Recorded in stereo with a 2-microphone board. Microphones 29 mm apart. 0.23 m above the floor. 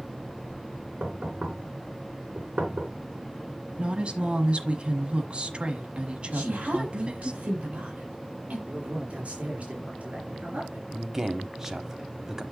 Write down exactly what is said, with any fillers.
Not as long as we can look straight at each other. She had like a week to think about it. And we'll go upstairs, didn't want to let me come up. Again, shout. Look up.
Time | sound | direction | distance
1.0 | knocking | 60° right (ahead or behind) | 3 m
3.8 | a woman speaking | 40° right (ahead or behind) | 1.4 m
6.3 | a woman speaking | 60° right (ahead or behind) | 7 m
8.7 | a man speaking | 50° right (ahead or behind) | 3.5 m
10.9 | a man speaking | 15° right (ahead or behind) | 1.0 m